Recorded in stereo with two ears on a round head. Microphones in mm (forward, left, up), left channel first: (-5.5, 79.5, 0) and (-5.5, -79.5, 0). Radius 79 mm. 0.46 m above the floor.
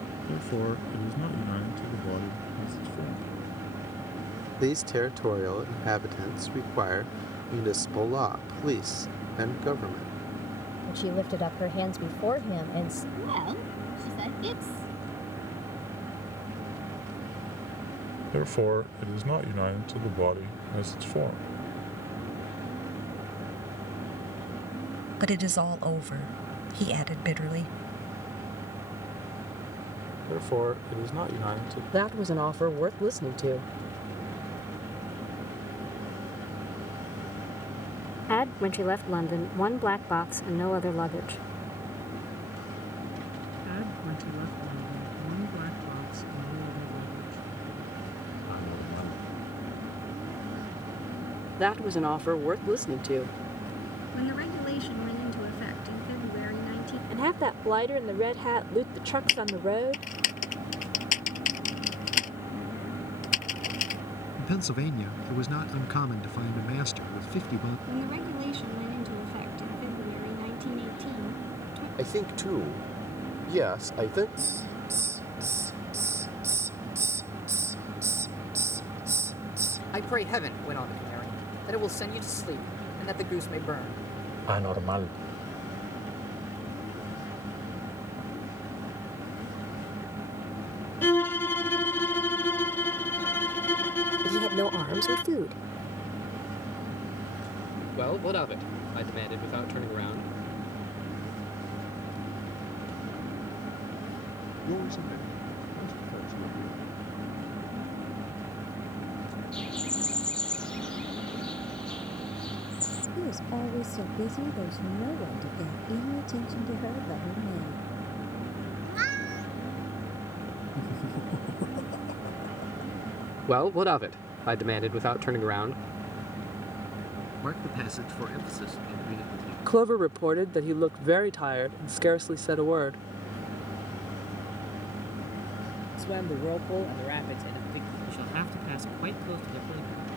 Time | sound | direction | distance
0.3 | a man speaking | 40° left (ahead or behind) | ?
4.6 | a man speaking | 20° right (ahead or behind) | ?
10.9 | a woman speaking | 20° left (ahead or behind) | ?
13.2 | a woman speaking | 35° right (ahead or behind) | ?
18.3 | a man speaking | 55° right (ahead or behind) | ?
25.2 | a woman speaking | 65° right (ahead or behind) | ?
30.3 | a man speaking | 25° right (ahead or behind) | ?
31.9 | a woman speaking | 25° right (ahead or behind) | ?
38.3 | a woman speaking | 10° left (ahead or behind) | ?
43.6 | a woman speaking | 55° right (ahead or behind) | ?
48.5 | a man speaking | 70° left (ahead or behind) | ?
51.6 | a woman speaking | 5° right (ahead or behind) | ?
54.1 | a woman speaking | 80° left | ?
57.1 | a woman speaking | 30° right (ahead or behind) | ?
59.3 | typing on a keyboard | 45° left (ahead or behind) | ?
64.4 | a man speaking | 65° left (ahead or behind) | ?
67.9 | a woman speaking | 30° right (ahead or behind) | ?
72.0 | a man speaking | 20° right (ahead or behind) | ?
74.4 | a hiss | 15° right (ahead or behind) | ?
79.9 | a man speaking | 20° left (ahead or behind) | ?
84.5 | a man speaking | 25° right (ahead or behind) | ?
91.0 | a violin | 10° left (ahead or behind) | ?
94.2 | a woman speaking | 20° right (ahead or behind) | ?
98.0 | a man speaking | 40° left (ahead or behind) | ?
104.7 | a man speaking | 45° left (ahead or behind) | ?
109.5 | a bird | 5° left (ahead or behind) | ?
113.2 | a woman speaking | 20° left (ahead or behind) | ?
118.8 | a cat meowing | 85° right | ?
120.8 | laughter | 45° left (ahead or behind) | ?
123.5 | a man speaking | 15° right (ahead or behind) | ?
127.4 | a man speaking | 5° right (ahead or behind) | ?
129.7 | a woman speaking | 25° right (ahead or behind) | ?
136.0 | a man speaking | 20° left (ahead or behind) | ?
138.1 | a man speaking | 40° right (ahead or behind) | ?